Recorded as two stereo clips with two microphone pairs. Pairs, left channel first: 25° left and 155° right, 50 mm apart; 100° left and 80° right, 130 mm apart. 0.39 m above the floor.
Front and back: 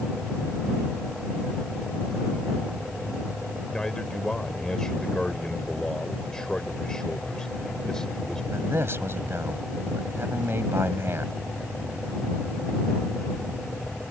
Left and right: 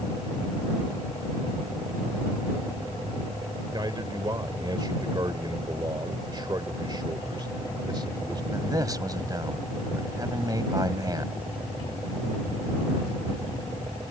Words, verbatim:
Neither do I, answered the guardian of the law with a shrug of his shoulders. This was and this was a dome, heaven made by man.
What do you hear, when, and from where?
3.7 s a man speaking: 45° right
8.5 s a man speaking: 135° right